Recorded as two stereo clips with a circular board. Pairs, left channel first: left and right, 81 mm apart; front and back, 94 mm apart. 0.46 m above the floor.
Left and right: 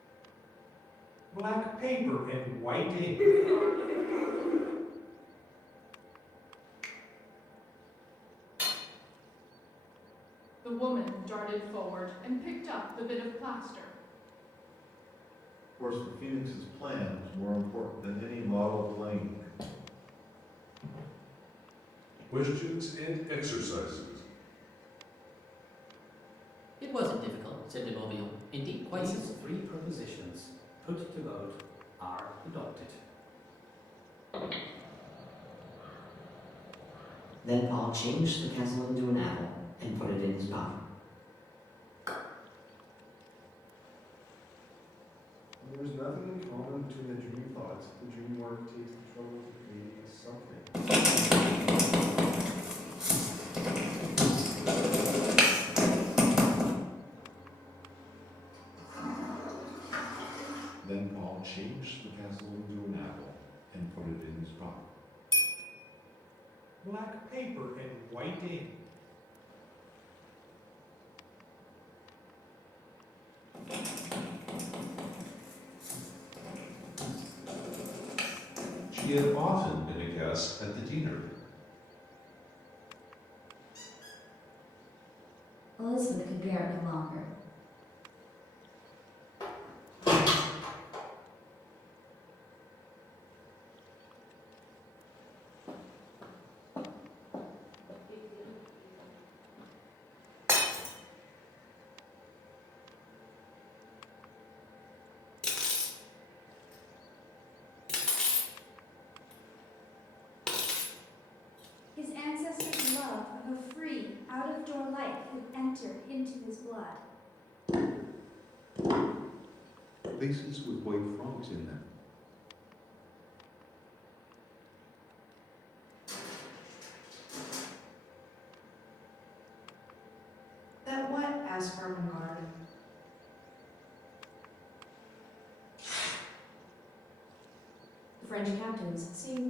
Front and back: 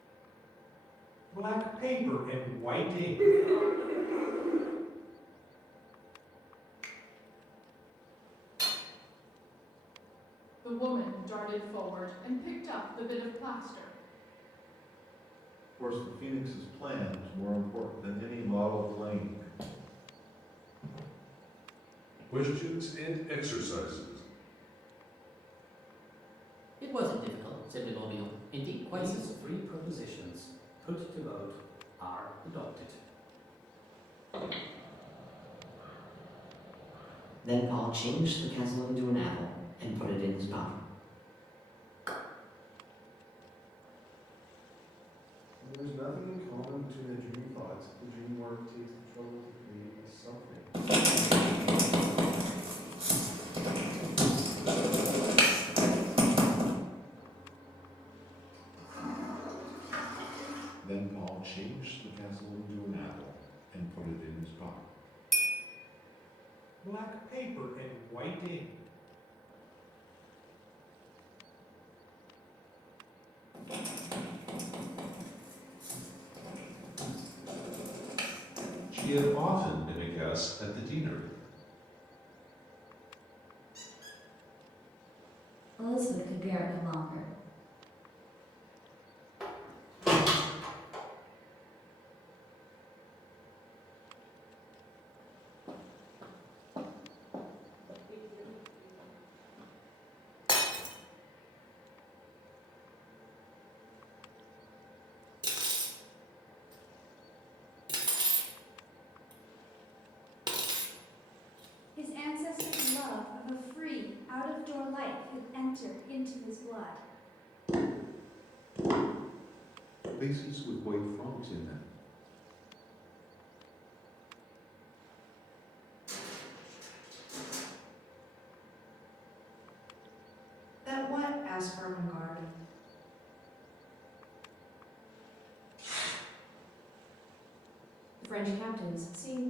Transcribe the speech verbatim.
Black paper and white ink. The woman darted forward and picked up the bit of plaster. Of course, the Phoenix's plan was more important than any model plane. Questions and exercises. It wasn't difficult, said de Mobile. Indeed, quite simple. These three propositions put to vote are adopted. Then Paul changed the castle into an apple and put it in his pocket. There's nothing in common between the dream thoughts. The dream work takes the trouble to create something. Then Paul changed the castle into an apple and put it in his pocket. Black paper and white ink. She had often been a guest at the deanery. Elizabeth could bear it no longer. His ancestors' love of a free, out-of-door life had entered into his blood. Places with white frogs in them. That what? asked Ermengarde. The French captains seemed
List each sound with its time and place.
1.3 s a man speaking: 10° right, 1.5 m; by 3.2 s 105° left, 2 m
3.2 s laughter: 165° left, 0.8 m
6.8 s a finger snap: 15° left, 0.5 m
8.6 s hammering: 145° right, 1.0 m
10.6 s a woman speaking: 15° left, 0.9 m
15.8 s a man speaking: 120° left, 1.4 m
19.6 s footsteps: 105° left, 0.9 m; by 22.2 s 130° left, 2.5 m
22.3 s a man speaking: 105° right, 1.0 m
26.8 s a man speaking: straight behind, 0.7 m
28.9 s a man speaking: 140° right, 1.2 m
34.3 s breathing: 155° left, 1.4 m
37.4 s a man speaking: 115° left, 1.7 m
42.1 s a clap: 120° right, 1.3 m
45.6 s a man speaking: 145° left, 1.3 m
50.7 s writing: 175° right, 0.8 m
57.2 s a toilet flushing: 120° left, 1.2 m
60.8 s a man speaking: 70° right, 0.9 m
65.3 s a bell: 90° right, 0.8 m
66.8 s a man speaking: 35° right, 0.9 m
73.5 s writing: 175° left, 0.9 m
78.9 s a man speaking: 110° left, 1.8 m
83.7 s a squeak: 130° left, 1.8 m
85.8 s a woman speaking: 95° left, 1.7 m
89.4 s a door slam: 90° left, 1.1 m
95.7 s footsteps: 155° right, 0.7 m; by 99.7 s 110° left, 2 m
100.5 s breaking glass: 25° right, 0.7 m
105.4 s cutlery clinking: 165° left, 0.5 m
112.0 s a woman speaking: 40° left, 0.8 m
117.7 s tapping: 115° right, 0.9 m
120.2 s a man speaking: 5° left, 0.7 m
126.1 s a cupboard door: 120° left, 1.9 m
130.8 s a woman speaking: 100° left, 1.9 m
135.8 s tearing paper: 135° left, 1.6 m
138.2 s a woman speaking: 115° left, 1.7 m